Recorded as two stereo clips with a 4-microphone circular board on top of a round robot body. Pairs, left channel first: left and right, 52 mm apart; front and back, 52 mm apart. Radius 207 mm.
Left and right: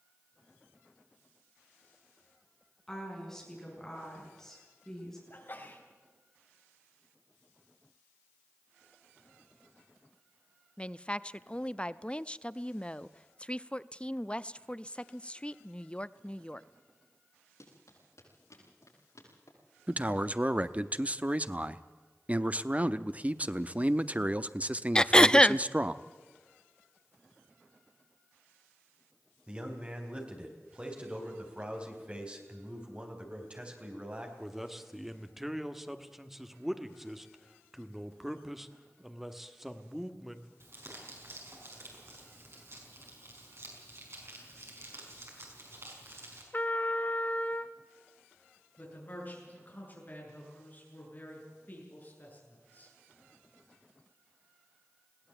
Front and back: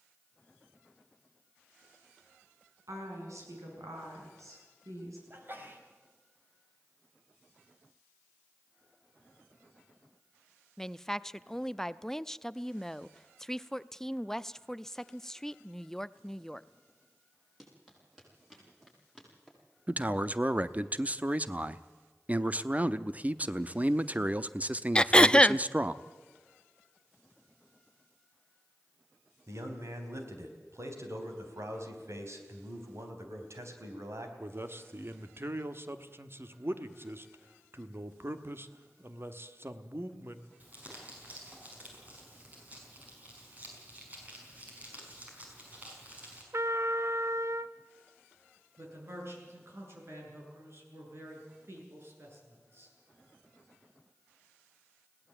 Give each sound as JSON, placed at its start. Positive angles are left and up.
{"t": 2.9, "sound": "a woman speaking", "azimuth_deg": 170, "distance_m": 7.0}
{"t": 5.3, "sound": "a sneeze", "azimuth_deg": 135, "distance_m": 4.5}
{"t": 10.8, "sound": "a woman speaking", "azimuth_deg": 70, "distance_m": 0.8}
{"t": 17.6, "sound": "running footsteps", "azimuth_deg": 95, "distance_m": 6.5}
{"t": 19.9, "sound": "a man speaking", "azimuth_deg": -135, "distance_m": 1.0}
{"t": 24.9, "sound": "throat clearing", "azimuth_deg": 45, "distance_m": 0.7}
{"t": 29.5, "sound": "a man speaking", "azimuth_deg": -155, "distance_m": 3.5}
{"t": 34.4, "sound": "a man speaking", "azimuth_deg": -175, "distance_m": 1.8}
{"t": 40.6, "sound": "crumpling", "azimuth_deg": -120, "distance_m": 6.0}
{"t": 46.5, "sound": "a trumpet", "azimuth_deg": 145, "distance_m": 0.5}
{"t": 48.8, "sound": "a man speaking", "azimuth_deg": 145, "distance_m": 7.5}